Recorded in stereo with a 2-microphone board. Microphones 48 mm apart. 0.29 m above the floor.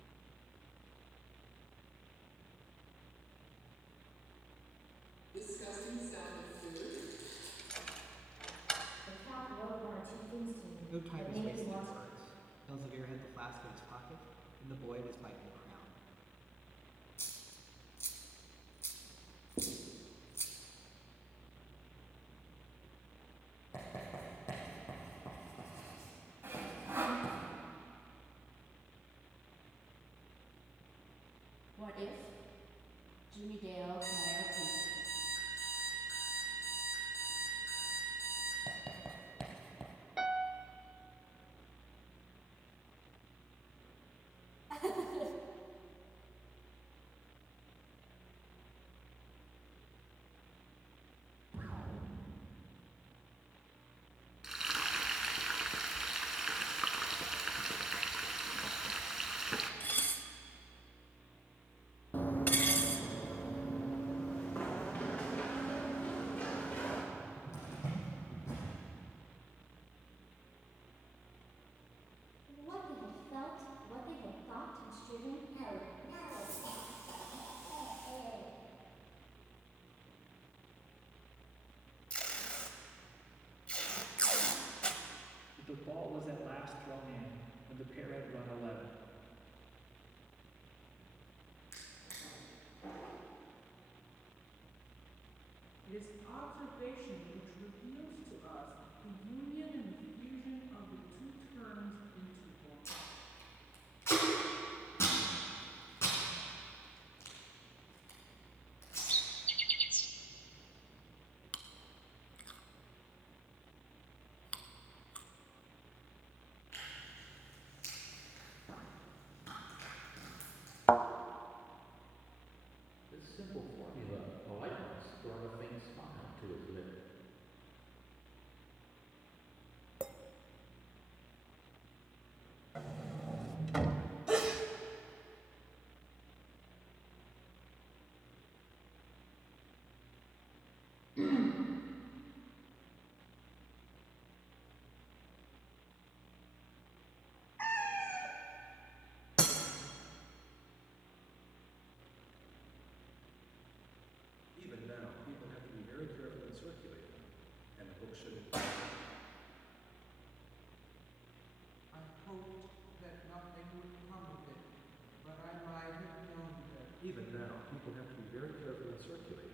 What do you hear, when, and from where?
5.3 s crumpling: 75° left (ahead or behind), 5.5 m
7.6 s keys jangling: 15° left (ahead or behind), 1.2 m
9.1 s a woman speaking: 45° left (ahead or behind), 6 m
10.9 s a man speaking: 25° right (ahead or behind), 2.5 m
17.2 s a dropped coin: 60° left (ahead or behind), 1.4 m
19.6 s writing: 75° right (ahead or behind), 2.5 m
23.7 s writing: 75° left (ahead or behind), 5.5 m
26.4 s sawing: 50° right (ahead or behind), 2 m
31.8 s a woman speaking: centre (ahead or behind), 1.9 m
34.0 s an alarm clock: 80° left, 5 m
38.7 s writing: 15° left (ahead or behind), 3 m
40.2 s a piano: 15° right (ahead or behind), 0.6 m
44.7 s laughter: 5° left (ahead or behind), 2 m
51.5 s an explosion: 40° right (ahead or behind), 2 m
54.4 s frying: 10° right (ahead or behind), 1.1 m
59.8 s dishes clattering: 40° left (ahead or behind), 0.7 m
62.1 s running footsteps: 45° left (ahead or behind), 0.6 m; by 67.0 s 35° left (ahead or behind), 4.5 m
67.1 s a cupboard door: 80° left, 6.5 m
72.5 s a woman speaking: 80° left, 6.5 m
75.5 s a cough: 75° left (ahead or behind), 7.5 m
82.1 s tape being pulled: 25° left (ahead or behind), 1.3 m
85.6 s a man speaking: centre (ahead or behind), 4.5 m
91.7 s a drawer: 70° left (ahead or behind), 6.5 m
95.9 s a woman speaking: 50° left (ahead or behind), 5 m
102.8 s tape being pulled: 70° left (ahead or behind), 4 m
109.0 s a bird: 35° left (ahead or behind), 0.6 m
111.5 s chewing: 25° left (ahead or behind), 0.9 m
116.7 s tearing paper: 70° left (ahead or behind), 6.5 m
120.9 s a thud: 45° left (ahead or behind), 0.5 m
123.1 s a man speaking: 35° left (ahead or behind), 4 m
130.0 s a clink: 25° right (ahead or behind), 0.7 m
132.8 s a sliding door: centre (ahead or behind), 0.9 m
134.3 s a sneeze: 20° right (ahead or behind), 0.9 m
141.2 s throat clearing: 35° left (ahead or behind), 3.5 m
147.6 s a cat meowing: 45° left (ahead or behind), 1.3 m
149.4 s breaking glass: 20° left (ahead or behind), 1.9 m
154.6 s a man speaking: centre (ahead or behind), 4.5 m
158.5 s a gunshot: 45° left (ahead or behind), 6 m
161.9 s a woman speaking: 50° left (ahead or behind), 2.5 m
167.0 s a man speaking: 35° left (ahead or behind), 3 m